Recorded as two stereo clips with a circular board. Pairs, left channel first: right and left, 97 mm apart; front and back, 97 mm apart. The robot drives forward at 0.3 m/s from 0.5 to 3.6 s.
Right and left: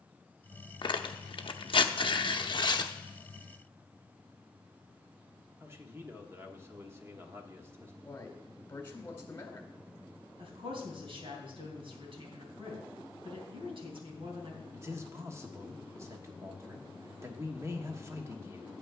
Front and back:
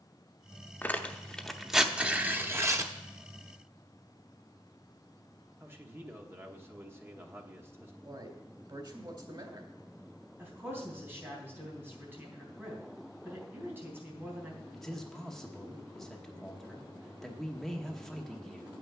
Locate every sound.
0.8 s tearing paper: 65° right, 0.7 m; by 2.9 s 125° right, 0.7 m
5.6 s a man speaking: 130° left, 1.1 m
8.0 s a man speaking: 155° right, 1.9 m
10.4 s a woman speaking: 110° left, 3.5 m
14.7 s a man speaking: 85° left, 1.1 m